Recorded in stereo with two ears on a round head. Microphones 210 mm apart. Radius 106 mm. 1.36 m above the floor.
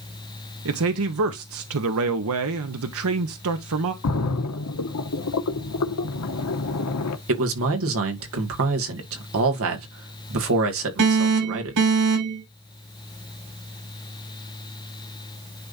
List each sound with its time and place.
0.7 s a man speaking: 65° right (ahead or behind), 1.0 m
4.0 s a splash: 65° left (ahead or behind), 0.9 m
7.3 s a man speaking: 65° right (ahead or behind), 2.0 m
11.0 s an alarm: 85° right, 7 m